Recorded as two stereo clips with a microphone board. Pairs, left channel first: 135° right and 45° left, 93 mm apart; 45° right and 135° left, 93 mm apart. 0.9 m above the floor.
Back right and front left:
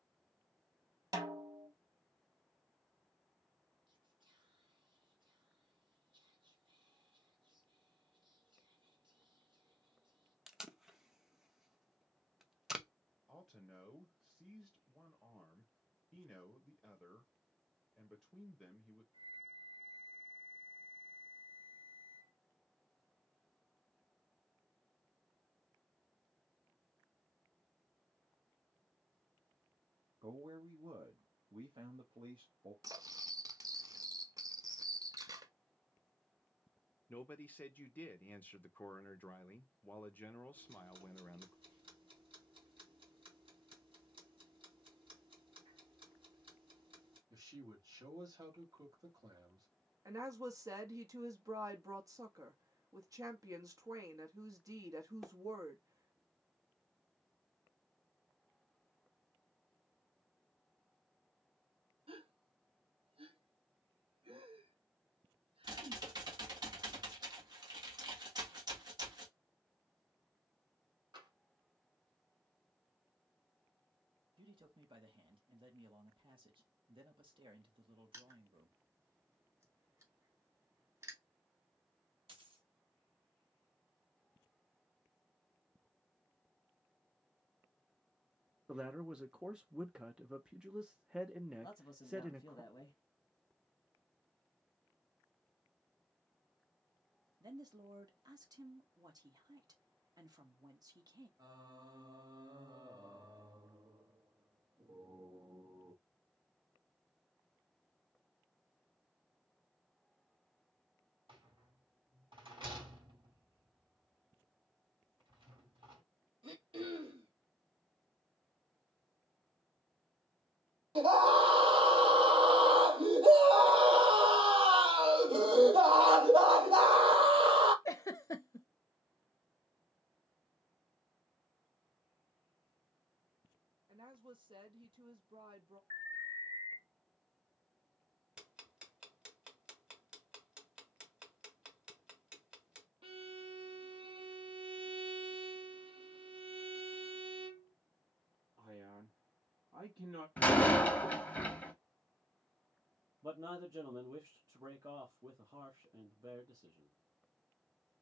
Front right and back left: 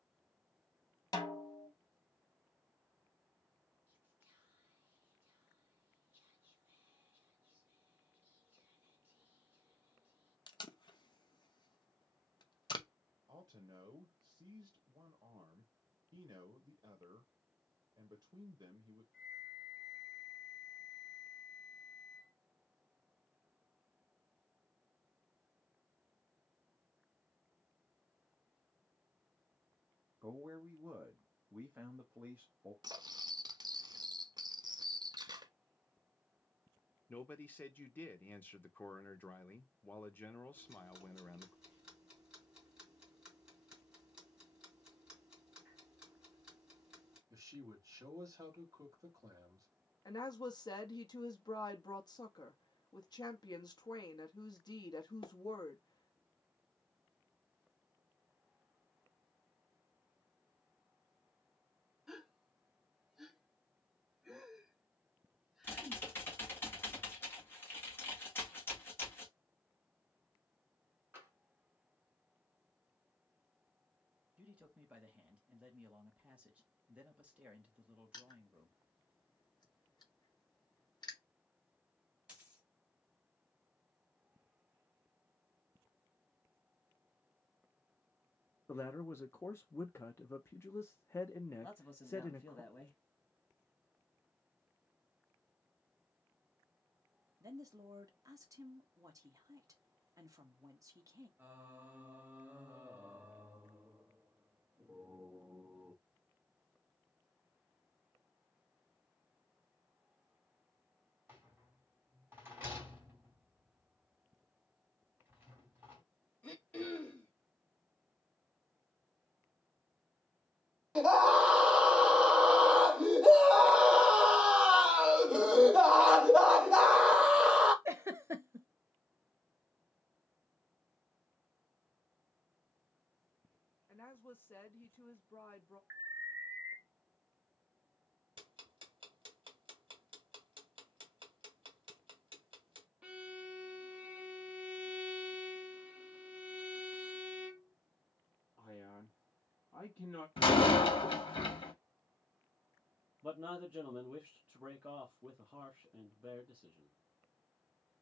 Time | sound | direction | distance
1.1 | a snare drum | straight ahead | 2 m
3.9 | whispering | 65° left | 1.8 m
10.5 | tape being pulled | 40° right | 0.6 m
13.3 | a man speaking | 140° left | 0.9 m
19.1 | a flute | 40° left | 2.0 m
30.2 | a man speaking | 65° left | 0.7 m
32.8 | cutlery clinking | 95° left | 0.5 m
37.1 | a man speaking | 90° right | 0.6 m
40.5 | ticking | 55° left | 2.5 m
47.3 | a man speaking | 85° left | 1.9 m
50.0 | a woman speaking | 5° right | 1.0 m
55.2 | a splash | 45° right | 0.9 m
62.1 | a gasp | 50° left | 0.6 m
65.6 | typing on a keyboard | 15° left | 1.4 m
71.1 | tapping | 70° left | 2 m
74.4 | a man speaking | 60° left | 1.5 m
78.1 | crushing | 10° right | 1.9 m
82.3 | a dropped coin | 55° left | 2 m
88.7 | a man speaking | 25° right | 0.5 m
91.6 | a man speaking | 105° right | 0.9 m
97.4 | a woman speaking | 85° left | 1.2 m
101.4 | singing | 70° left | 0.9 m
111.3 | a rattle | 65° left | 2.5 m
116.4 | throat clearing | 30° left | 1.7 m
121.0 | a scream | 55° left | 1.1 m
127.8 | a giggle | 175° right | 0.6 m
133.9 | a woman speaking | 20° left | 0.8 m
135.9 | an alarm | 70° left | 2.5 m
138.4 | ticking | 125° left | 1.3 m
143.0 | a violin | 60° left | 0.7 m
148.6 | a man speaking | 15° left | 1.4 m
150.4 | a door slam | 60° right | 1.1 m
153.2 | a man speaking | 70° left | 1.1 m